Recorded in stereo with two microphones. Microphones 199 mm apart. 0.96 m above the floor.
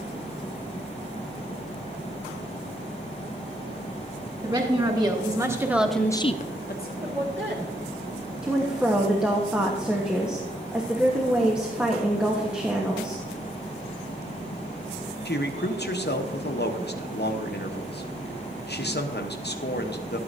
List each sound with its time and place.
4.4 s a woman speaking: 25° right (ahead or behind), 2.5 m; by 6.9 s 50° left (ahead or behind), 1.0 m
7.0 s a woman speaking: 70° right (ahead or behind), 2.5 m
8.4 s a woman speaking: 5° right (ahead or behind), 1.1 m
15.2 s a man speaking: 60° left (ahead or behind), 0.9 m